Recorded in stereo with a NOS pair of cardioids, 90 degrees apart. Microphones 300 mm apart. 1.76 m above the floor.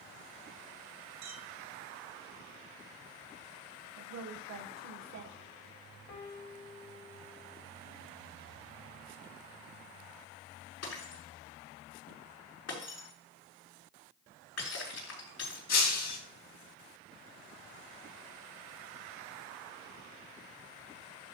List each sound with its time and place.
1.2 s a clink: 70° right, 2.5 m
4.0 s a woman speaking: 65° right, 2.0 m
6.1 s a piano: 55° left, 5.5 m
10.8 s breaking glass: 60° left, 5.5 m
15.7 s breaking glass: 60° left, 5.5 m